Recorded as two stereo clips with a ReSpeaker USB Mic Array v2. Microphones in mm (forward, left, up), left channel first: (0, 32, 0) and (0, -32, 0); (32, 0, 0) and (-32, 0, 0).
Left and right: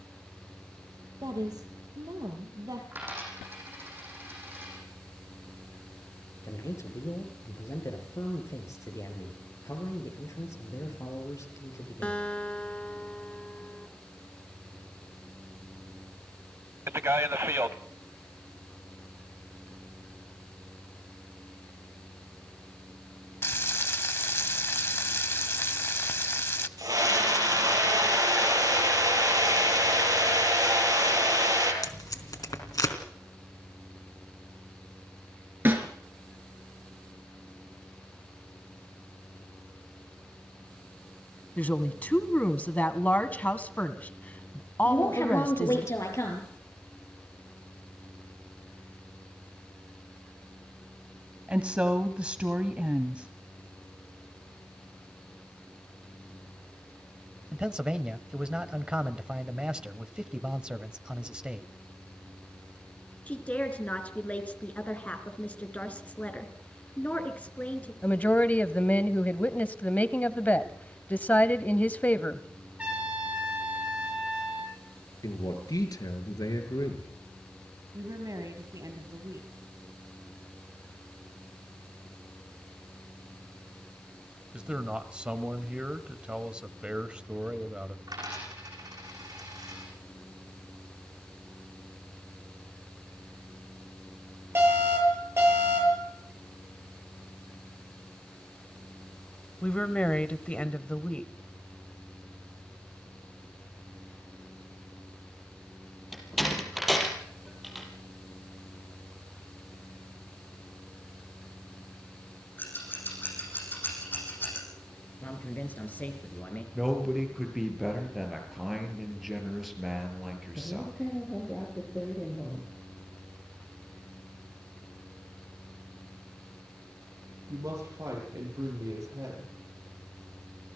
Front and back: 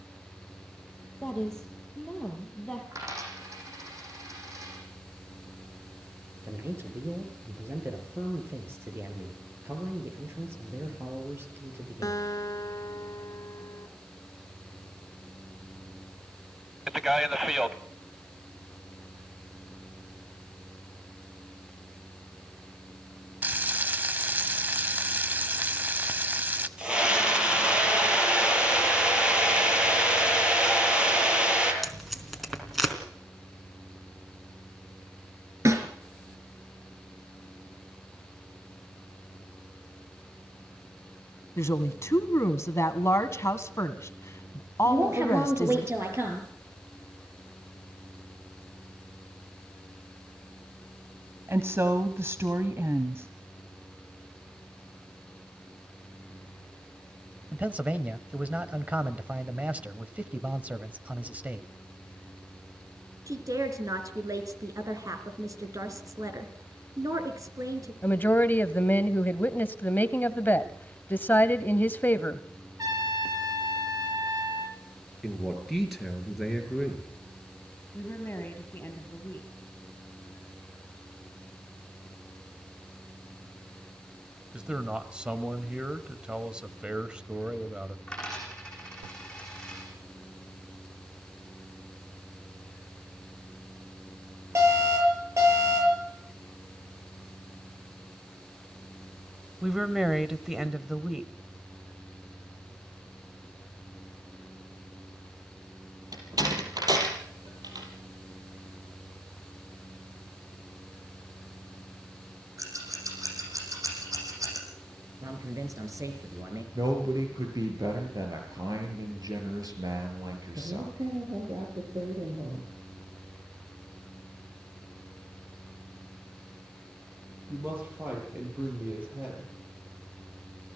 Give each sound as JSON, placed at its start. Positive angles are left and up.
{"t": 1.2, "sound": "a woman speaking", "azimuth_deg": -80, "distance_m": 6.5}
{"t": 2.9, "sound": "a dropped coin", "azimuth_deg": -150, "distance_m": 7.5}
{"t": 6.4, "sound": "a man speaking", "azimuth_deg": 130, "distance_m": 5.0}
{"t": 12.0, "sound": "a guitar", "azimuth_deg": 20, "distance_m": 1.4}
{"t": 16.9, "sound": "a man speaking", "azimuth_deg": -100, "distance_m": 1.2}
{"t": 23.4, "sound": "frying", "azimuth_deg": 130, "distance_m": 0.8}
{"t": 26.8, "sound": "a scream", "azimuth_deg": -105, "distance_m": 8.0}
{"t": 31.8, "sound": "tape being pulled", "azimuth_deg": 90, "distance_m": 3.5}
{"t": 35.6, "sound": "a snare drum", "azimuth_deg": -145, "distance_m": 3.5}
{"t": 41.6, "sound": "a woman speaking", "azimuth_deg": 30, "distance_m": 1.9}
{"t": 44.9, "sound": "a woman speaking", "azimuth_deg": 130, "distance_m": 6.5}
{"t": 51.5, "sound": "a woman speaking", "azimuth_deg": -155, "distance_m": 1.3}
{"t": 57.5, "sound": "a man speaking", "azimuth_deg": -150, "distance_m": 1.3}
{"t": 63.3, "sound": "a woman speaking", "azimuth_deg": 155, "distance_m": 4.5}
{"t": 68.0, "sound": "a woman speaking", "azimuth_deg": 40, "distance_m": 1.1}
{"t": 72.8, "sound": "a trumpet", "azimuth_deg": -160, "distance_m": 10.0}
{"t": 75.2, "sound": "a man speaking", "azimuth_deg": 90, "distance_m": 6.0}
{"t": 77.9, "sound": "a woman speaking", "azimuth_deg": -60, "distance_m": 5.0}
{"t": 84.5, "sound": "a man speaking", "azimuth_deg": -135, "distance_m": 1.3}
{"t": 88.1, "sound": "a dropped coin", "azimuth_deg": -80, "distance_m": 9.5}
{"t": 94.5, "sound": "an alarm", "azimuth_deg": -140, "distance_m": 9.0}
{"t": 99.6, "sound": "a woman speaking", "azimuth_deg": 110, "distance_m": 1.2}
{"t": 106.1, "sound": "a door slam", "azimuth_deg": 180, "distance_m": 5.0}
{"t": 112.6, "sound": "scissors", "azimuth_deg": 150, "distance_m": 9.0}
{"t": 115.2, "sound": "a man speaking", "azimuth_deg": 150, "distance_m": 4.5}
{"t": 116.8, "sound": "a man speaking", "azimuth_deg": -175, "distance_m": 6.0}
{"t": 120.6, "sound": "a woman speaking", "azimuth_deg": 175, "distance_m": 6.0}
{"t": 127.5, "sound": "a man speaking", "azimuth_deg": -120, "distance_m": 8.5}